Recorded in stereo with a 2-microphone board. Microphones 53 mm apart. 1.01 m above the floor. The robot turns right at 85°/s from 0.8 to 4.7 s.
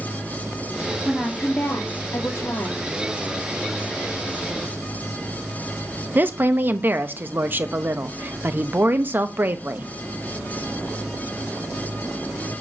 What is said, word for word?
When I come back, I will try. This plainly embarrassed his lordship a little, but he bore himself bravely.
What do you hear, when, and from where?
1.1 s a woman speaking: straight ahead, 2 m; by 2.8 s 150° left, 2 m
6.2 s a woman speaking: 40° right (ahead or behind), 1.0 m